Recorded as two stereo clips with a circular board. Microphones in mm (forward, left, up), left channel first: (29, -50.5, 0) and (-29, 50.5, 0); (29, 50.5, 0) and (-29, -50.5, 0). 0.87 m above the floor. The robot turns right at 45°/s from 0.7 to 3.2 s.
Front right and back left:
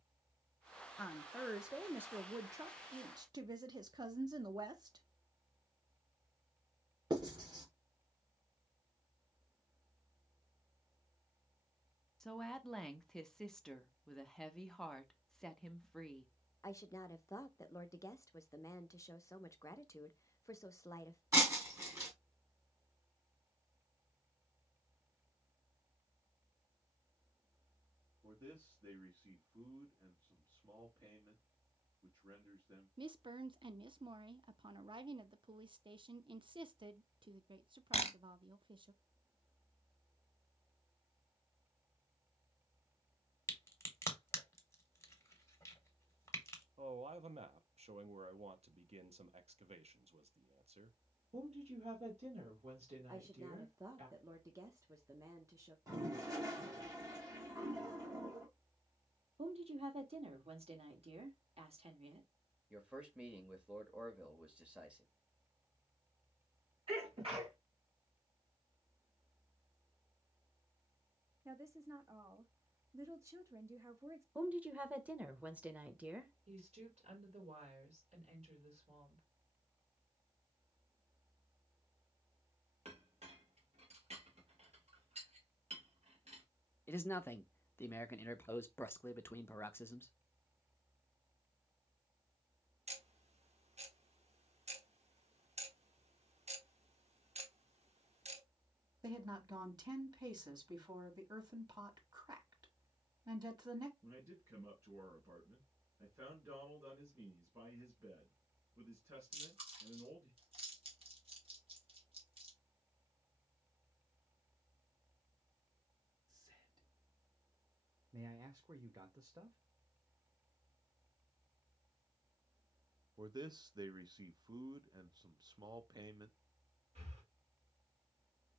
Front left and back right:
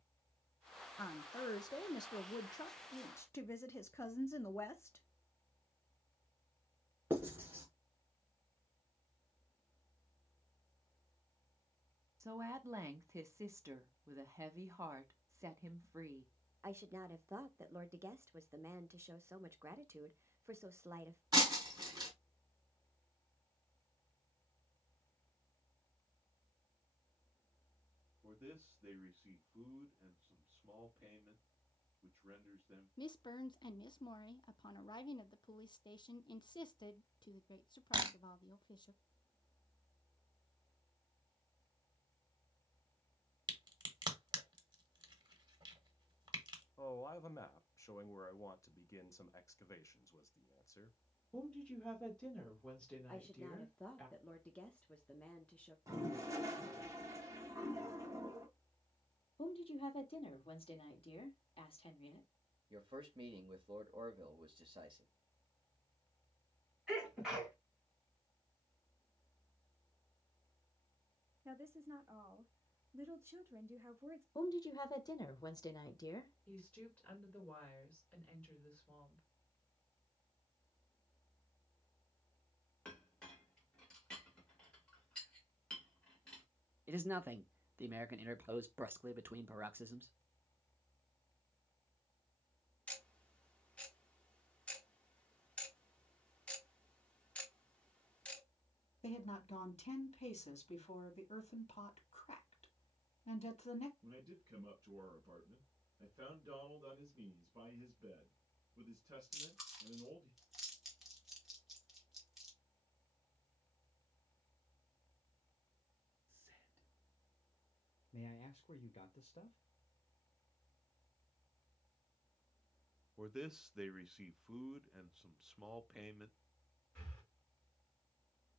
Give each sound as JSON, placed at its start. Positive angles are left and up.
{"t": 1.0, "sound": "a woman speaking", "azimuth_deg": 10, "distance_m": 0.6}
{"t": 7.1, "sound": "writing", "azimuth_deg": 170, "distance_m": 2.5}
{"t": 12.2, "sound": "a woman speaking", "azimuth_deg": -140, "distance_m": 0.7}
{"t": 16.6, "sound": "a woman speaking", "azimuth_deg": -80, "distance_m": 0.6}
{"t": 21.3, "sound": "breaking glass", "azimuth_deg": -175, "distance_m": 2.5}
{"t": 28.2, "sound": "a man speaking", "azimuth_deg": 170, "distance_m": 1.4}
{"t": 33.0, "sound": "a woman speaking", "azimuth_deg": 95, "distance_m": 0.5}
{"t": 37.9, "sound": "a camera shutter", "azimuth_deg": -75, "distance_m": 1.0}
{"t": 43.5, "sound": "a crack", "azimuth_deg": -110, "distance_m": 1.2}
{"t": 46.8, "sound": "a man speaking", "azimuth_deg": 120, "distance_m": 0.7}
{"t": 51.3, "sound": "a woman speaking", "azimuth_deg": 140, "distance_m": 1.9}
{"t": 53.1, "sound": "a woman speaking", "azimuth_deg": 125, "distance_m": 0.8}
{"t": 55.9, "sound": "a toilet flushing", "azimuth_deg": 180, "distance_m": 1.4}
{"t": 59.4, "sound": "a woman speaking", "azimuth_deg": 95, "distance_m": 1.4}
{"t": 62.7, "sound": "a man speaking", "azimuth_deg": -160, "distance_m": 1.3}
{"t": 66.9, "sound": "a sneeze", "azimuth_deg": 155, "distance_m": 3.0}
{"t": 71.5, "sound": "a woman speaking", "azimuth_deg": 180, "distance_m": 1.2}
{"t": 74.3, "sound": "a woman speaking", "azimuth_deg": 50, "distance_m": 0.8}
{"t": 76.5, "sound": "a woman speaking", "azimuth_deg": 140, "distance_m": 4.0}
{"t": 82.8, "sound": "a clink", "azimuth_deg": 140, "distance_m": 2.5}
{"t": 86.9, "sound": "a man speaking", "azimuth_deg": -85, "distance_m": 0.5}
{"t": 92.9, "sound": "ticking", "azimuth_deg": 140, "distance_m": 1.0}
{"t": 99.0, "sound": "a woman speaking", "azimuth_deg": 70, "distance_m": 1.4}
{"t": 104.0, "sound": "a man speaking", "azimuth_deg": -175, "distance_m": 3.0}
{"t": 109.3, "sound": "chewing", "azimuth_deg": 155, "distance_m": 1.9}
{"t": 116.3, "sound": "whispering", "azimuth_deg": 170, "distance_m": 2.0}
{"t": 118.1, "sound": "a man speaking", "azimuth_deg": 60, "distance_m": 0.7}
{"t": 123.2, "sound": "a man speaking", "azimuth_deg": 155, "distance_m": 0.5}
{"t": 127.0, "sound": "breathing", "azimuth_deg": 140, "distance_m": 3.0}